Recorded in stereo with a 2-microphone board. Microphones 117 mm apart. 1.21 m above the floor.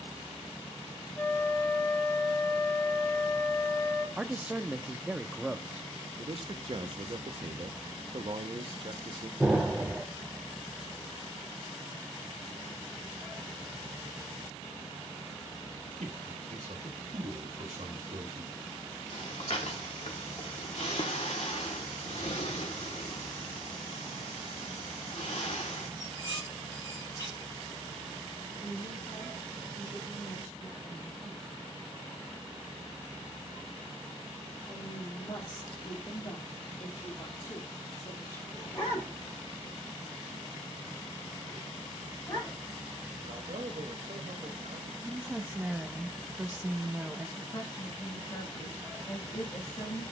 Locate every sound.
1.2 s a flute: 20° left (ahead or behind), 1.0 m
4.2 s a man speaking: 10° right (ahead or behind), 0.6 m
6.2 s a man speaking: 50° right (ahead or behind), 0.7 m
9.4 s an explosion: 5° right (ahead or behind), 1.1 m
16.0 s a man speaking: 80° right, 1.5 m
19.1 s breathing: 65° left (ahead or behind), 1.1 m
26.0 s dishes clattering: 40° left (ahead or behind), 5 m
28.6 s a woman speaking: 45° left (ahead or behind), 4 m
34.7 s a woman speaking: 30° left (ahead or behind), 1.8 m
38.5 s a dog barking: 30° left (ahead or behind), 6 m
43.2 s a man speaking: 80° right, 1.1 m
45.0 s a woman speaking: 15° right (ahead or behind), 0.8 m
47.4 s a woman speaking: 45° left (ahead or behind), 4.5 m